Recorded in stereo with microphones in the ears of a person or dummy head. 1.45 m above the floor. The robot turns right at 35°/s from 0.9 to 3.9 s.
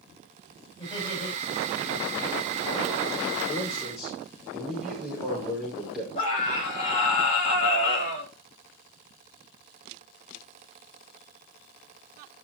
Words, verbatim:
For instance, immediately on learning the depth.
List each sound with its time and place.
0.8 s laughter: 30° left (ahead or behind), 7 m; by 1.3 s 45° left (ahead or behind), 7 m
3.5 s a man speaking: 10° left (ahead or behind), 5 m; by 6.0 s 5° right (ahead or behind), 5 m
6.2 s a scream: 35° left (ahead or behind), 5 m